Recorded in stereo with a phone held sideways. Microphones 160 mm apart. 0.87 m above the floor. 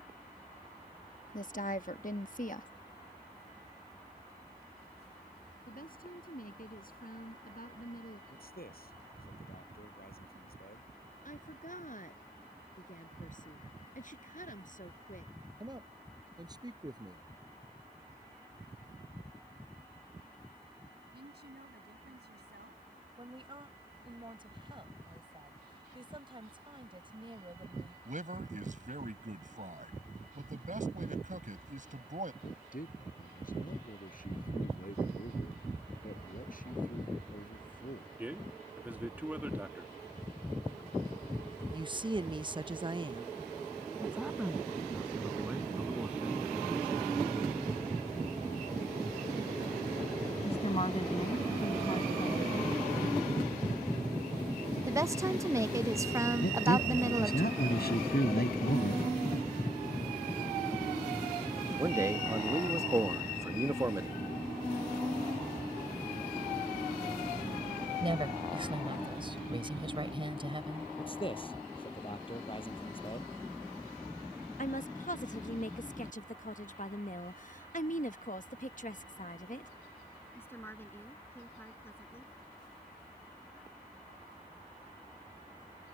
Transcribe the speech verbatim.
This diver didn't see us. The best time to make it is from about the middle. What's this? Is the doctor rising from his bed? I forgot, began Percy, and she cut him so quick. Come up and speak with me. Didn't you know the difference yourself? When we aren't in want of help, I said, we sometimes find it nearer than we... Liver is very good fried, but the best way to cook it is to broil it. Did is not whether she threw Liver over, but what she threw her over for. Yeah, because we have two other doctors. You see in me such as I am. What's happening? Mister Margaret. The best time to make it is from it, about it, the middle of... Not really she threw late over. One day, Ennui was born from uniformity. Never, exclaimed Athos, raising his right hand to heaven. What's this? Said the doctor, rising from his bed. I must positively make a sketch of the cottage by the mill. I mean, of course, the picturesque side of it. Mister Marvin E. came quite pleasantly.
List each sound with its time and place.
1.3 s a woman speaking: 55° left (ahead or behind)
5.7 s a woman speaking: 60° left (ahead or behind)
8.3 s a man speaking: 65° left (ahead or behind)
11.2 s a woman speaking: 50° left (ahead or behind)
15.6 s a man speaking: 25° right (ahead or behind)
21.1 s a woman speaking: 80° right
23.2 s a woman speaking: 30° right (ahead or behind)
28.1 s a man speaking: 50° right (ahead or behind)
32.4 s a man speaking: 55° left (ahead or behind)
38.1 s a man speaking: 10° right (ahead or behind)
41.7 s a woman speaking: 30° right (ahead or behind)
44.0 s a man speaking: 5° right (ahead or behind)
50.4 s a woman speaking: 35° left (ahead or behind)
54.9 s a woman speaking: 20° right (ahead or behind)
56.4 s a man speaking: 70° left (ahead or behind)
61.8 s a man speaking: 20° right (ahead or behind)
68.0 s a woman speaking: 30° right (ahead or behind)
71.0 s a man speaking: 30° left (ahead or behind)
74.6 s a woman speaking: 50° left (ahead or behind)
80.3 s a woman speaking: 15° left (ahead or behind)